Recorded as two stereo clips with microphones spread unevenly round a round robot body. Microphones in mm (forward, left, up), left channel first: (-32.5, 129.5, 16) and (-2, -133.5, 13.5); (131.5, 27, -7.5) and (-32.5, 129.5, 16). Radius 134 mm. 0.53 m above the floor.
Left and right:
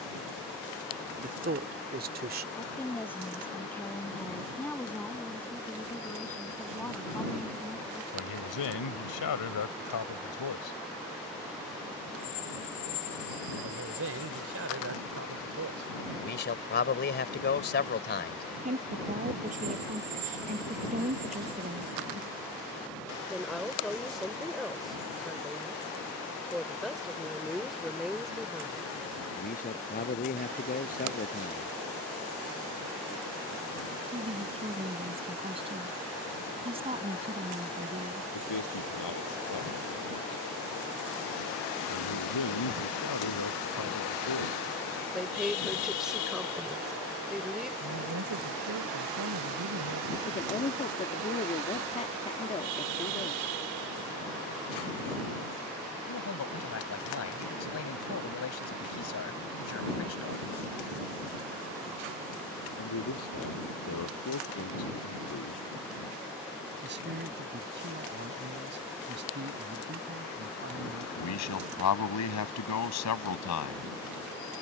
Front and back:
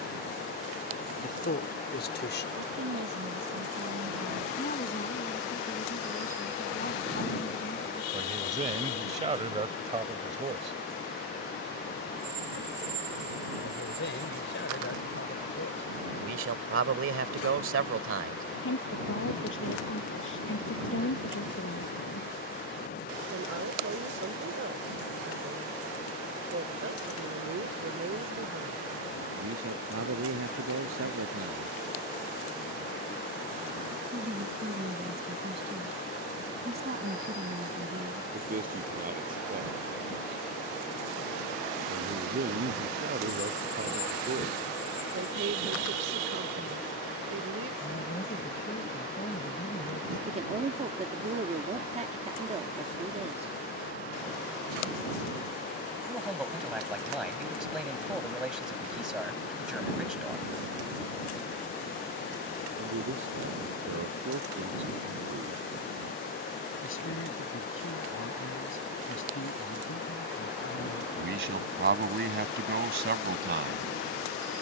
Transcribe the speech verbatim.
The font was too sharp. Often resonates by trying hard. Now result, the editor gave his voice back at Walter following the interview. When he was in, he shouted at the top of his voice. When he was in, he shouted at the top of his voice. We shall probably have to go several times. Hence the fire which he accomplished, and sixteen publicity. Then I will tell you something else, said Lady. For the best of my news remains behind. We shall probably have to go several times. Even he truly raised the question. He sat in the pity mouth indeed. The first two parts are the published. When he was in, he shouted at the top of his voice. They paid her tipsy compliments. They believed her. We can only hope that the Boerewil won't catch Captain Bill for three days. Through a humble intellect like mine, you could explain in full the relations of the Kisar and the German Richthofen. Under this head, there are four things to conclude. Experience of the two outlaws must be of a deeper and higher. We shall probably have to go several times.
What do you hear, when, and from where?
1.2 s a man speaking: 35° right; by 2.4 s 30° right
2.5 s a woman speaking: straight behind
4.6 s a woman speaking: 15° left
8.1 s a man speaking: 90° left
13.6 s a man speaking: 50° right
16.2 s a man speaking: 145° left
18.6 s a woman speaking: 20° right
23.3 s a woman speaking: 175° right
29.4 s a man speaking: 155° left
34.1 s a woman speaking: 155° right
38.3 s a man speaking: 105° left
41.9 s a man speaking: 110° left
45.1 s a woman speaking: 170° right
47.8 s a woman speaking: 90° right
50.3 s a woman speaking: 130° left
56.1 s a man speaking: 60° left
62.8 s a man speaking: 135° left
66.8 s a man speaking: 30° right
71.2 s a man speaking: 120° left